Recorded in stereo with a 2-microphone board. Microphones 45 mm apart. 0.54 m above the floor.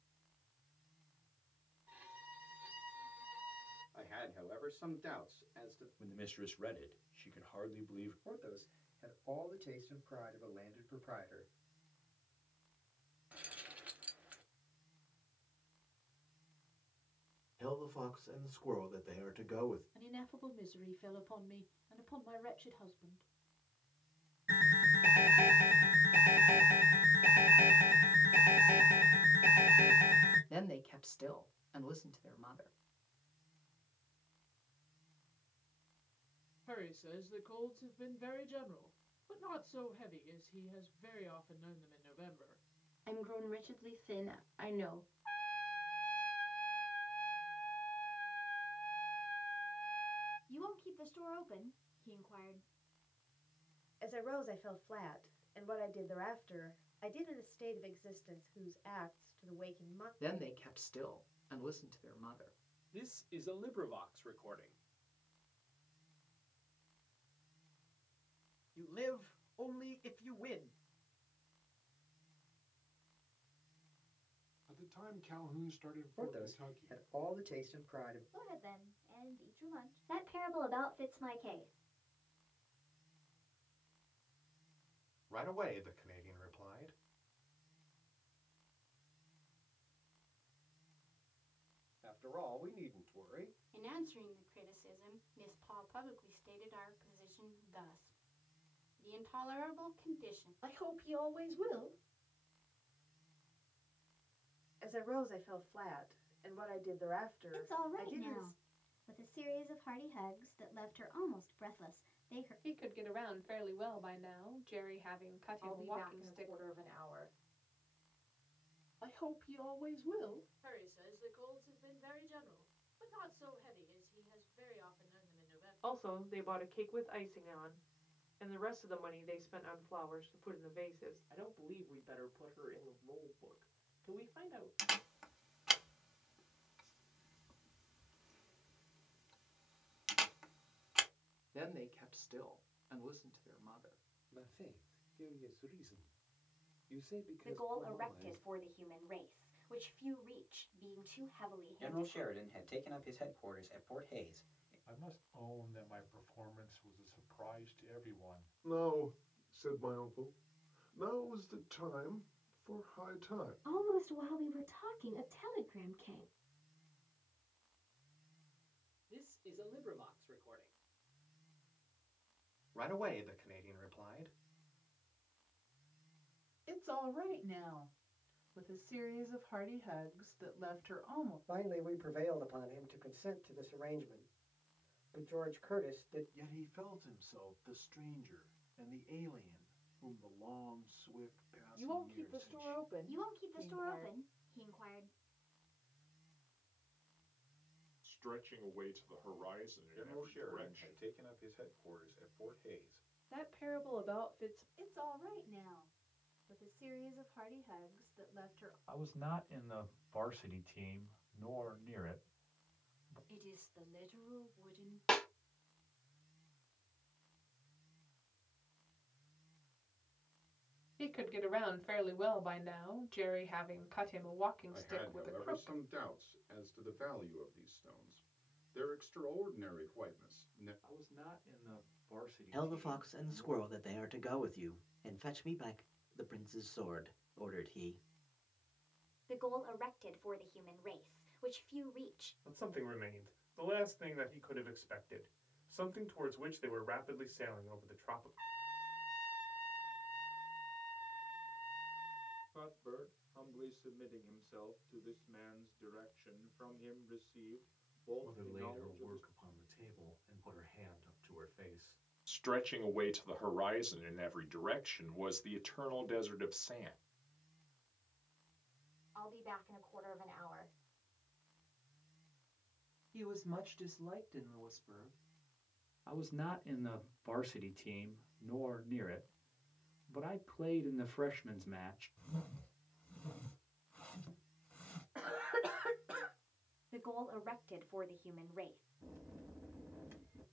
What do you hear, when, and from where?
1.9 s a violin: 35° right (ahead or behind), 1.0 m
3.9 s a man speaking: 30° right (ahead or behind), 1.4 m
6.0 s a man speaking: 25° left (ahead or behind), 0.7 m
8.2 s a man speaking: 35° right (ahead or behind), 1.4 m
13.3 s keys jangling: 30° right (ahead or behind), 0.6 m
17.6 s a man speaking: 5° right (ahead or behind), 1.0 m
19.9 s a woman speaking: 25° left (ahead or behind), 0.8 m
24.5 s an alarm: 45° right (ahead or behind), 1.2 m
30.5 s a woman speaking: 20° left (ahead or behind), 0.9 m
36.7 s a woman speaking: 35° left (ahead or behind), 0.8 m
43.1 s a woman speaking: 35° right (ahead or behind), 1.9 m
45.2 s a trumpet: 30° left (ahead or behind), 0.8 m
50.5 s a woman speaking: 35° left (ahead or behind), 1.1 m
54.0 s a woman speaking: 30° left (ahead or behind), 0.7 m
60.2 s a woman speaking: 30° left (ahead or behind), 1.3 m
62.9 s a man speaking: 20° right (ahead or behind), 0.9 m
68.8 s a man speaking: 35° left (ahead or behind), 1.0 m
74.7 s a man speaking: 10° right (ahead or behind), 1.0 m
76.2 s a man speaking: 30° right (ahead or behind), 1.0 m
78.3 s a woman speaking: 55° right (ahead or behind), 1.4 m
80.1 s a woman speaking: 30° right (ahead or behind), 1.3 m
85.3 s a man speaking: 5° left (ahead or behind), 1.4 m
92.0 s a man speaking: 50° right (ahead or behind), 1.1 m
93.7 s a woman speaking: 40° right (ahead or behind), 1.9 m
100.6 s a woman speaking: 55° right (ahead or behind), 1.4 m
104.8 s a woman speaking: 25° right (ahead or behind), 1.3 m
107.5 s a woman speaking: 40° left (ahead or behind), 0.9 m
112.6 s a woman speaking: 15° right (ahead or behind), 1.0 m
115.6 s a woman speaking: 50° right (ahead or behind), 1.8 m
119.0 s a woman speaking: 20° left (ahead or behind), 0.9 m
120.6 s a woman speaking: 60° right (ahead or behind), 1.9 m
125.8 s a woman speaking: 10° left (ahead or behind), 0.9 m
131.3 s a woman speaking: 70° right (ahead or behind), 1.9 m
134.8 s a camera shutter: 10° right (ahead or behind), 0.7 m
141.5 s a woman speaking: 45° right (ahead or behind), 0.9 m
144.3 s a man speaking: 10° right (ahead or behind), 0.8 m
147.4 s a woman speaking: 35° right (ahead or behind), 1.5 m
151.8 s a man speaking: 15° left (ahead or behind), 1.4 m
154.9 s a man speaking: 30° left (ahead or behind), 1.1 m
158.6 s a man speaking: 10° right (ahead or behind), 1.2 m
163.6 s a woman speaking: 70° right (ahead or behind), 2.0 m
169.1 s a man speaking: 45° right (ahead or behind), 1.0 m
172.8 s a man speaking: 20° right (ahead or behind), 1.1 m
176.7 s a woman speaking: 50° right (ahead or behind), 1.4 m
181.5 s a man speaking: 40° right (ahead or behind), 1.5 m
186.3 s a man speaking: 45° right (ahead or behind), 1.0 m
191.8 s a woman speaking: 25° right (ahead or behind), 1.4 m
193.1 s a woman speaking: 30° right (ahead or behind), 1.8 m
198.0 s a man speaking: 60° right (ahead or behind), 1.5 m
199.9 s a man speaking: 40° right (ahead or behind), 1.5 m
203.3 s a woman speaking: 5° left (ahead or behind), 1.0 m
204.8 s a woman speaking: 55° right (ahead or behind), 1.6 m
208.9 s a man speaking: 50° right (ahead or behind), 2 m
213.3 s a woman speaking: 40° right (ahead or behind), 0.9 m
215.1 s a snare drum: 15° left (ahead or behind), 0.6 m
221.0 s a woman speaking: 10° left (ahead or behind), 1.2 m
224.7 s a man speaking: 40° right (ahead or behind), 1.7 m
230.8 s a man speaking: 20° right (ahead or behind), 0.9 m
232.5 s a man speaking: 15° left (ahead or behind), 0.6 m
239.3 s a woman speaking: centre (ahead or behind), 0.9 m
242.4 s a man speaking: 45° right (ahead or behind), 1.6 m
248.4 s a trumpet: 45° right (ahead or behind), 1.3 m
252.5 s a man speaking: 10° right (ahead or behind), 1.2 m
258.2 s a man speaking: 60° right (ahead or behind), 1.2 m
262.3 s a man speaking: 15° right (ahead or behind), 0.6 m
269.1 s a woman speaking: 40° right (ahead or behind), 2 m
273.1 s a woman speaking: 35° right (ahead or behind), 1.3 m
276.1 s a man speaking: centre (ahead or behind), 0.6 m
282.2 s a whoosh: 25° left (ahead or behind), 1.0 m
285.1 s a cough: 30° right (ahead or behind), 0.7 m
286.9 s a woman speaking: 40° right (ahead or behind), 0.9 m
289.0 s a bell: 80° right, 1.5 m